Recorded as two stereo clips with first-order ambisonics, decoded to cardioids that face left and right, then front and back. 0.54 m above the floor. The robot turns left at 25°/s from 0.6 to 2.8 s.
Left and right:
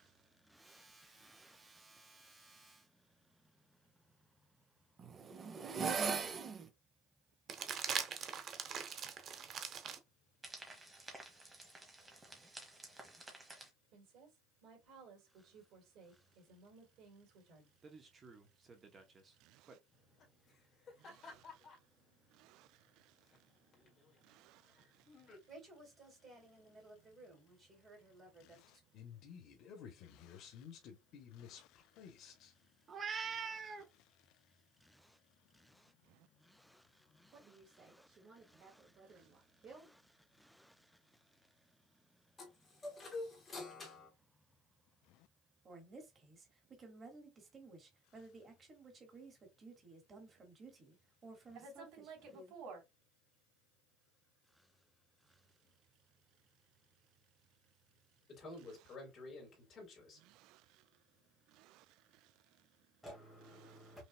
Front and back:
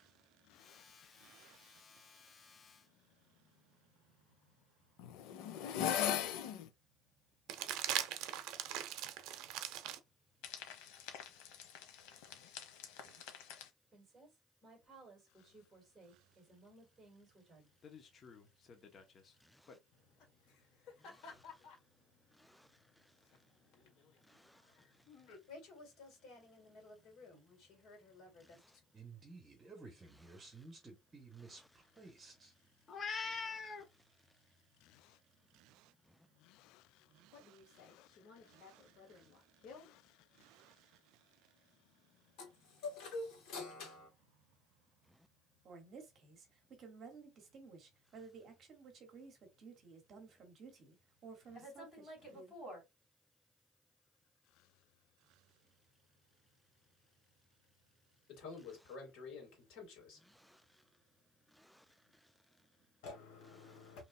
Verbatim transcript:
Princess, my palace, which you forsake, is among the things which are... That is true, said the Duchess, but... Rachel was still standing in the middle of the room when she heard her lover thus. Indeed, everything here seems to be misplaced. What do you say? She wanted to have her brother-in-law killed? Or in this case, we can readily distinguish whether the action which agrees with duty is done from duty or from I've had something like it before. The tone was peremptory and contemptuous.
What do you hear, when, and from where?
5.0 s a zipper: 25° right, 0.5 m
7.5 s crumpling: 145° right, 0.7 m
10.4 s frying: 10° right, 1.0 m
13.9 s a woman speaking: 100° right, 2.5 m
17.8 s a man speaking: 40° right, 0.7 m
19.9 s laughter: 30° left, 1.7 m
25.5 s a woman speaking: 25° right, 2.5 m
28.9 s a man speaking: 110° left, 0.9 m
32.9 s a cat meowing: 45° right, 0.5 m
37.3 s a woman speaking: 40° right, 1.8 m
42.4 s a chime: 20° left, 2.5 m
45.6 s a woman speaking: 145° right, 1.2 m
51.5 s a woman speaking: 75° right, 3 m
58.3 s a man speaking: 30° left, 2.5 m
63.0 s footsteps: straight ahead, 2 m